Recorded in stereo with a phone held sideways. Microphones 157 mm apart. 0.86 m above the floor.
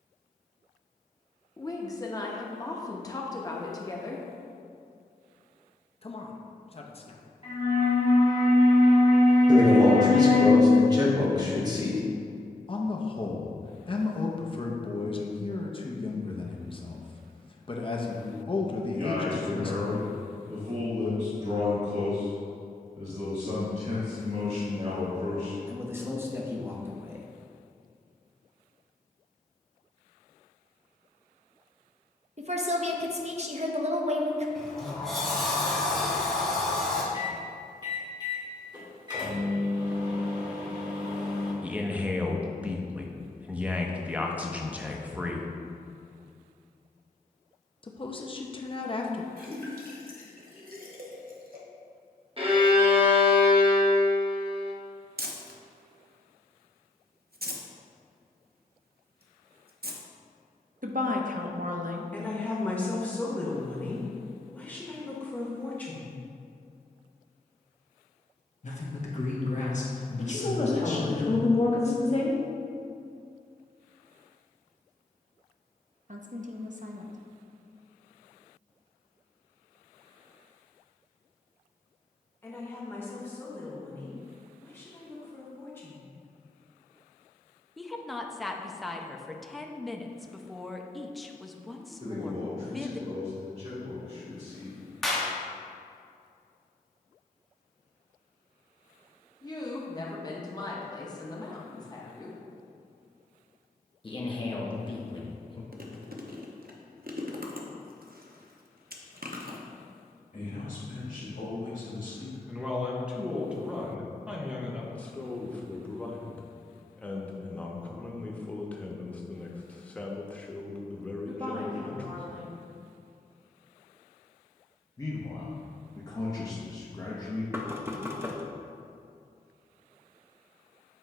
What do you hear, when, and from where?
1.6 s a woman speaking: 25° left (ahead or behind), 0.8 m
6.0 s a man speaking: 40° left (ahead or behind), 0.6 m
7.4 s a flute: 40° left (ahead or behind), 2.0 m
9.5 s a man speaking: 25° right (ahead or behind), 1.2 m
12.7 s a man speaking: 35° left (ahead or behind), 0.7 m
18.9 s a man speaking: 45° right (ahead or behind), 1.3 m
25.7 s a man speaking: 15° right (ahead or behind), 0.8 m
32.4 s a woman speaking: 45° right (ahead or behind), 0.6 m
34.5 s a sliding door: centre (ahead or behind), 1.6 m
37.1 s a microwave: 30° right (ahead or behind), 1.7 m
41.6 s a man speaking: 10° right (ahead or behind), 0.6 m
47.8 s a woman speaking: 35° left (ahead or behind), 0.6 m
49.4 s a splash: 65° right (ahead or behind), 1.1 m
52.4 s a violin: 35° right (ahead or behind), 1.0 m
55.2 s crumpling: 75° right (ahead or behind), 0.6 m
60.8 s a woman speaking: 60° right (ahead or behind), 0.6 m
62.1 s a woman speaking: 10° left (ahead or behind), 1.1 m
68.6 s a man speaking: 50° left (ahead or behind), 1.2 m
70.2 s a woman speaking: 45° left (ahead or behind), 1.2 m
76.1 s a woman speaking: 55° right (ahead or behind), 0.6 m
82.4 s a woman speaking: 15° left (ahead or behind), 1.3 m
87.8 s a woman speaking: centre (ahead or behind), 0.5 m
92.0 s a man speaking: 40° right (ahead or behind), 2 m
95.0 s a clap: centre (ahead or behind), 1.2 m
99.4 s a woman speaking: 25° left (ahead or behind), 1.0 m
104.0 s a man speaking: 30° left (ahead or behind), 1.0 m
105.7 s chewing: 70° right (ahead or behind), 0.7 m
110.3 s a man speaking: 60° left (ahead or behind), 2 m
112.5 s a man speaking: 5° right (ahead or behind), 0.9 m
114.9 s a man speaking: 10° left (ahead or behind), 0.8 m
121.3 s a woman speaking: 30° right (ahead or behind), 0.9 m
125.0 s a man speaking: 25° left (ahead or behind), 0.9 m
127.5 s knocking: 15° right (ahead or behind), 0.6 m